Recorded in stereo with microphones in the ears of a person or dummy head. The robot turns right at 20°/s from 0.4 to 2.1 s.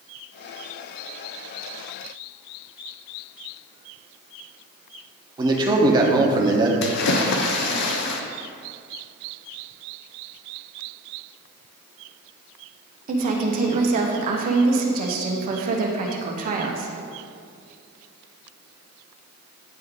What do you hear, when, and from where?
5.4 s a man speaking: 25° right (ahead or behind), 0.8 m
6.8 s a splash: 65° left (ahead or behind), 0.6 m
13.1 s a woman speaking: 40° right (ahead or behind), 0.8 m